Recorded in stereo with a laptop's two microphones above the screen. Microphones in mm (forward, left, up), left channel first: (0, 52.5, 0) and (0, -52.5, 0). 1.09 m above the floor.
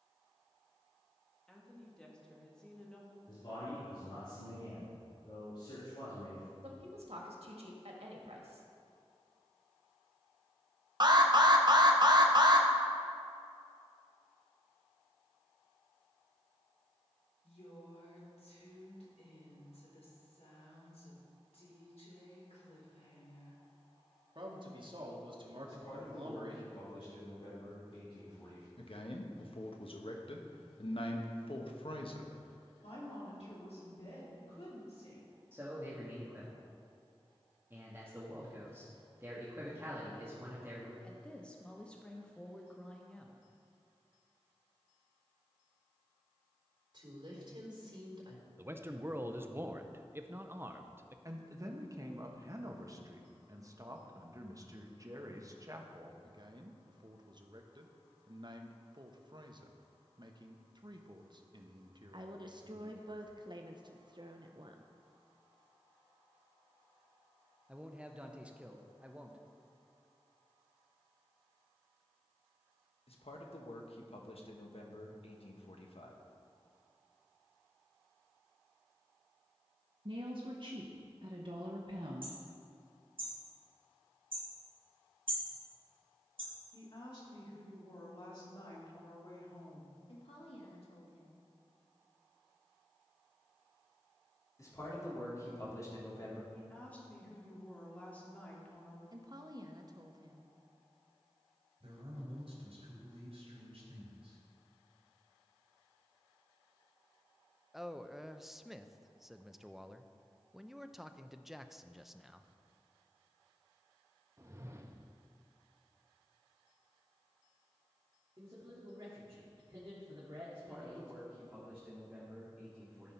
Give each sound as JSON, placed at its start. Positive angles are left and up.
{"t": 1.5, "sound": "a woman speaking", "side_deg": 10, "distance_m": 2.0}
{"t": 3.3, "sound": "a man speaking", "side_deg": 50, "distance_m": 3.0}
{"t": 6.6, "sound": "a woman speaking", "side_deg": -75, "distance_m": 1.7}
{"t": 11.0, "sound": "an alarm", "side_deg": -45, "distance_m": 0.9}
{"t": 17.4, "sound": "a woman speaking", "side_deg": 85, "distance_m": 3.5}
{"t": 24.4, "sound": "a man speaking", "side_deg": -50, "distance_m": 1.8}
{"t": 25.6, "sound": "a man speaking", "side_deg": 60, "distance_m": 2.5}
{"t": 28.8, "sound": "a man speaking", "side_deg": 60, "distance_m": 1.1}
{"t": 32.8, "sound": "a woman speaking", "side_deg": 70, "distance_m": 3.5}
{"t": 35.5, "sound": "a man speaking", "side_deg": -20, "distance_m": 1.7}
{"t": 41.0, "sound": "a woman speaking", "side_deg": 10, "distance_m": 0.7}
{"t": 46.9, "sound": "a woman speaking", "side_deg": -45, "distance_m": 4.0}
{"t": 48.6, "sound": "a man speaking", "side_deg": -20, "distance_m": 0.6}
{"t": 51.2, "sound": "a man speaking", "side_deg": -30, "distance_m": 1.2}
{"t": 56.2, "sound": "a man speaking", "side_deg": -45, "distance_m": 1.0}
{"t": 62.1, "sound": "a woman speaking", "side_deg": -45, "distance_m": 0.6}
{"t": 67.7, "sound": "a man speaking", "side_deg": -10, "distance_m": 0.6}
{"t": 73.1, "sound": "a man speaking", "side_deg": 70, "distance_m": 1.2}
{"t": 80.0, "sound": "a woman speaking", "side_deg": -55, "distance_m": 1.0}
{"t": 82.2, "sound": "hammering", "side_deg": -55, "distance_m": 3.5}
{"t": 86.7, "sound": "a woman speaking", "side_deg": 55, "distance_m": 3.0}
{"t": 90.1, "sound": "a woman speaking", "side_deg": 70, "distance_m": 2.0}
{"t": 94.6, "sound": "a man speaking", "side_deg": 30, "distance_m": 3.0}
{"t": 96.5, "sound": "a woman speaking", "side_deg": 15, "distance_m": 2.5}
{"t": 99.1, "sound": "a woman speaking", "side_deg": -40, "distance_m": 0.8}
{"t": 101.8, "sound": "a man speaking", "side_deg": -65, "distance_m": 3.5}
{"t": 107.7, "sound": "a man speaking", "side_deg": 0, "distance_m": 0.5}
{"t": 114.4, "sound": "a whoosh", "side_deg": -25, "distance_m": 0.6}
{"t": 118.4, "sound": "a man speaking", "side_deg": -35, "distance_m": 2.0}
{"t": 120.5, "sound": "a man speaking", "side_deg": -10, "distance_m": 2.5}